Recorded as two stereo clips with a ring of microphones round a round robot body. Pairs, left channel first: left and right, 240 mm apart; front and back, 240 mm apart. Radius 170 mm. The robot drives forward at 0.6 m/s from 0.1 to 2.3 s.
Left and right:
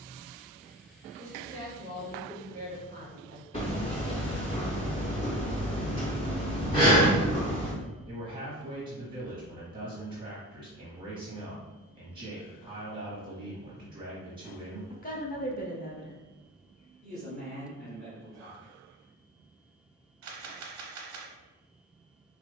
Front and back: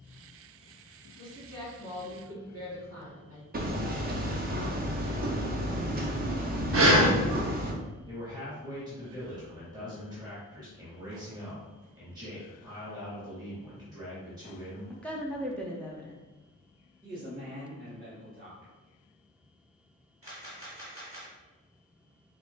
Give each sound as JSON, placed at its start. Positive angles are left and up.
{"t": 1.2, "sound": "a woman speaking", "azimuth_deg": 165, "distance_m": 1.8}
{"t": 3.5, "sound": "hammering", "azimuth_deg": 150, "distance_m": 0.7}
{"t": 6.7, "sound": "breathing", "azimuth_deg": 165, "distance_m": 0.9}
{"t": 8.1, "sound": "a man speaking", "azimuth_deg": -130, "distance_m": 1.2}
{"t": 14.9, "sound": "a woman speaking", "azimuth_deg": 80, "distance_m": 0.6}
{"t": 17.0, "sound": "a man speaking", "azimuth_deg": 180, "distance_m": 1.3}
{"t": 20.2, "sound": "a camera shutter", "azimuth_deg": -110, "distance_m": 0.7}